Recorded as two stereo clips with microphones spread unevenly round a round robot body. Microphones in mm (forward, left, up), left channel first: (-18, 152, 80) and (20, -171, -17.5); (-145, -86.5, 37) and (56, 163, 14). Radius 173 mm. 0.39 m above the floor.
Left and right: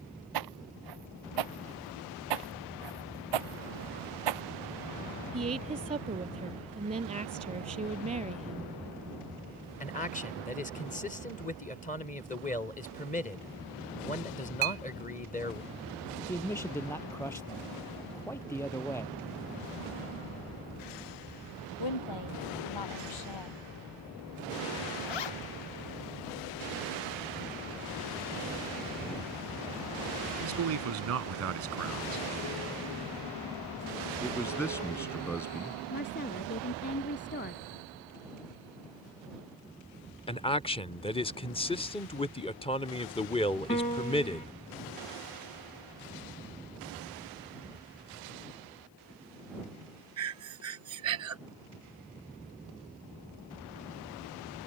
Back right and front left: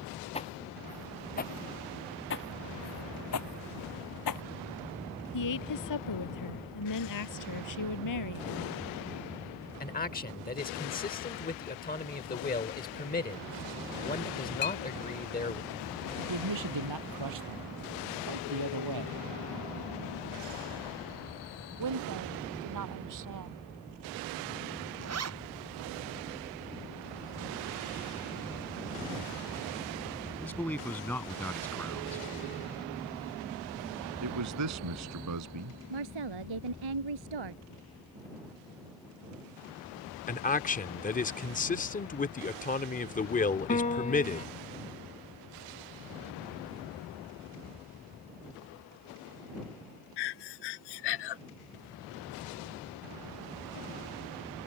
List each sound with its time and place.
0.3 s footsteps: 55° right; by 4.4 s 95° right
5.3 s a woman speaking: 155° right
9.8 s a man speaking: 175° left
14.6 s a clink: 70° right
16.2 s a man speaking: 15° left
21.8 s a woman speaking: 80° left
25.0 s a zipper: 90° left
30.4 s a man speaking: 45° right
34.2 s a man speaking: 10° left
35.9 s a woman speaking: 35° left
40.3 s a man speaking: 175° right
43.7 s a piano: 165° left
50.2 s breathing: 125° right